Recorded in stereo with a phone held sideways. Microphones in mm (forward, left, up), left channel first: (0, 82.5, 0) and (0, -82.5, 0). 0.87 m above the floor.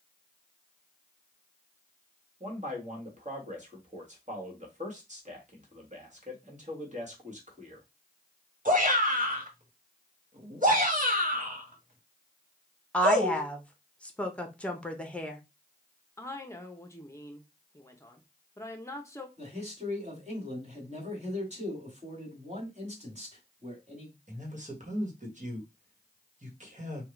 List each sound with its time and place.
2.4 s a man speaking: 50° right (ahead or behind), 1.6 m
8.7 s a shout: 55° right (ahead or behind), 1.4 m
12.9 s a woman speaking: 5° left (ahead or behind), 0.8 m
16.2 s a woman speaking: 15° left (ahead or behind), 0.8 m
19.4 s a man speaking: 45° right (ahead or behind), 1.9 m
24.3 s a man speaking: 50° right (ahead or behind), 1.4 m